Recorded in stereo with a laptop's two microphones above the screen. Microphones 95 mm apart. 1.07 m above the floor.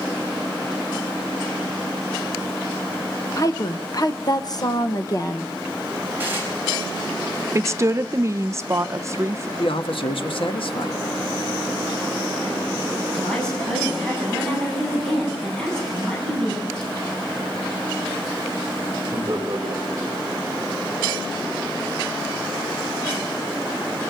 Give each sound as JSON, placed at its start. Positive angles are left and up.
{"t": 3.4, "sound": "a woman speaking", "side_deg": 40, "distance_m": 0.9}
{"t": 6.2, "sound": "dishes clattering", "side_deg": -25, "distance_m": 5.5}
{"t": 7.5, "sound": "a woman speaking", "side_deg": -30, "distance_m": 0.5}
{"t": 9.6, "sound": "a man speaking", "side_deg": 70, "distance_m": 1.5}
{"t": 13.1, "sound": "a woman speaking", "side_deg": 5, "distance_m": 8.0}
{"t": 19.1, "sound": "laughter", "side_deg": -25, "distance_m": 5.0}